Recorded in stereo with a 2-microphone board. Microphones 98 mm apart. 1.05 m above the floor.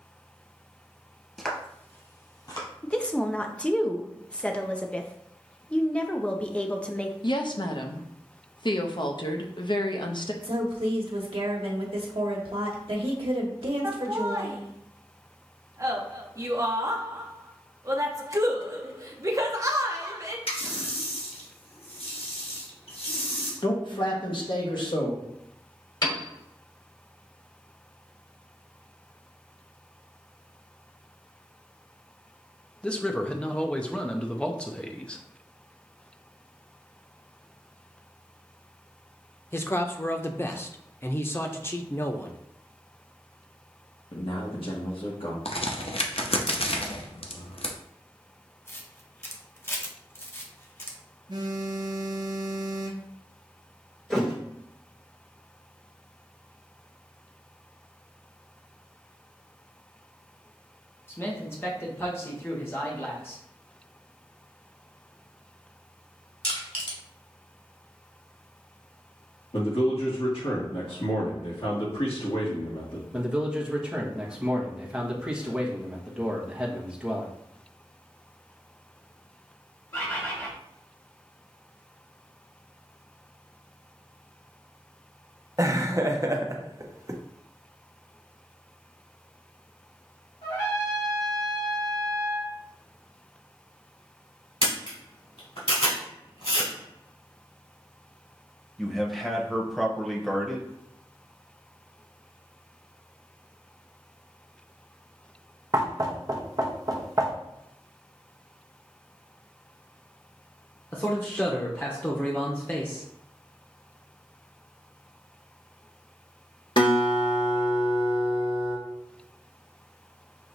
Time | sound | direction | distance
1.4 | footsteps | centre (ahead or behind) | 1.2 m
2.8 | a woman speaking | 10° left (ahead or behind) | 0.5 m
7.2 | a woman speaking | 50° left (ahead or behind) | 0.6 m
10.4 | a woman speaking | 70° right (ahead or behind) | 1.1 m
13.8 | laughter | 35° right (ahead or behind) | 0.6 m
20.5 | a running tap | 80° left | 1.2 m
23.6 | a man speaking | 50° left (ahead or behind) | 1.3 m
26.0 | a piano | 50° left (ahead or behind) | 1.2 m
32.8 | a man speaking | 10° left (ahead or behind) | 0.5 m
39.5 | a man speaking | 25° left (ahead or behind) | 0.5 m
44.1 | a man speaking | 65° left (ahead or behind) | 1.3 m
45.5 | a crack | 75° left (ahead or behind) | 0.6 m
48.7 | a camera shutter | 25° left (ahead or behind) | 0.8 m
51.3 | a phone buzzing | 45° right (ahead or behind) | 0.6 m
54.1 | a thud | 5° left (ahead or behind) | 1.9 m
61.1 | a man speaking | 25° left (ahead or behind) | 1.3 m
66.4 | crushing | 70° left (ahead or behind) | 1.6 m
69.5 | a man speaking | 65° left (ahead or behind) | 2 m
73.1 | a man speaking | 10° right (ahead or behind) | 1.1 m
79.9 | a bird | 25° left (ahead or behind) | 1.5 m
85.6 | laughter | 35° right (ahead or behind) | 0.7 m
90.4 | a trumpet | 70° left (ahead or behind) | 2.0 m
94.6 | a camera shutter | 75° left (ahead or behind) | 2.5 m
98.8 | a man speaking | centre (ahead or behind) | 0.8 m
105.7 | knocking | 35° right (ahead or behind) | 0.6 m
110.9 | a man speaking | 20° left (ahead or behind) | 0.7 m
116.8 | a guitar | 60° left (ahead or behind) | 1.8 m